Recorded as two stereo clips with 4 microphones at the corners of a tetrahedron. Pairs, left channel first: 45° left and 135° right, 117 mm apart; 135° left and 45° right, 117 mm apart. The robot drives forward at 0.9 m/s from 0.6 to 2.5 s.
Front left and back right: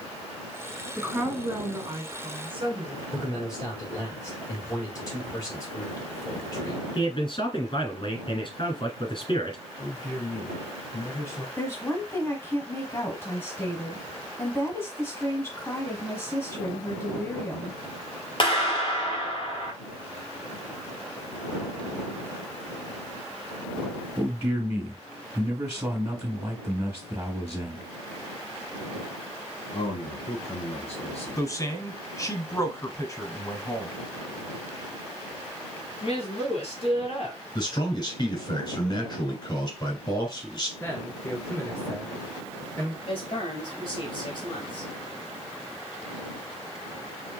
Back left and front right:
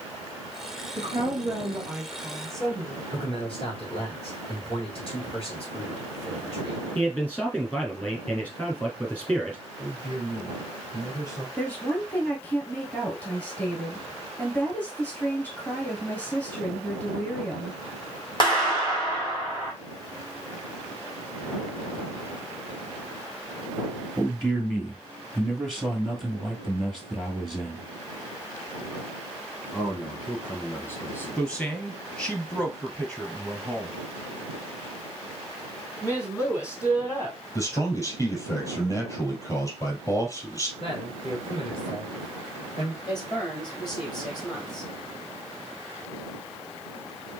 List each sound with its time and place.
0.9 s a woman speaking: 55° right, 1.5 m; by 3.0 s 140° right, 1.7 m
3.1 s a man speaking: 105° left, 3.5 m
7.0 s a man speaking: 65° left, 2.5 m
9.8 s a man speaking: 100° left, 2 m
11.6 s a woman speaking: 80° left, 1.6 m
18.4 s a clap: 90° left, 3 m
24.2 s a man speaking: 140° right, 1.7 m
29.7 s a man speaking: 65° left, 2.5 m
31.4 s a man speaking: 65° left, 1.3 m
36.0 s a woman speaking: 70° left, 3 m
37.5 s a man speaking: 85° left, 2.5 m
40.8 s a man speaking: 115° left, 3 m
43.0 s a woman speaking: 85° left, 3 m